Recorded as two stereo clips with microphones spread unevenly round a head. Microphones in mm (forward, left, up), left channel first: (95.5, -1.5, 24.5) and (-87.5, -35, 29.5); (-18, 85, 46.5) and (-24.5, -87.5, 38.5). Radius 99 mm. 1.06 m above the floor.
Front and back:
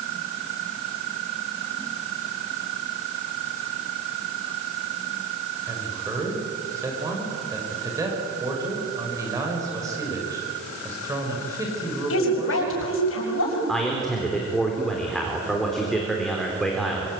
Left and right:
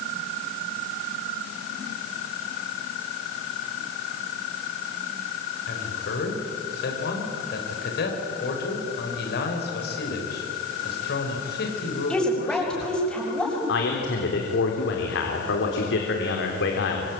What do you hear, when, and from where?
5.7 s a man speaking: 115° left, 6 m
12.1 s a woman speaking: straight ahead, 7 m
13.7 s a man speaking: 100° left, 3.5 m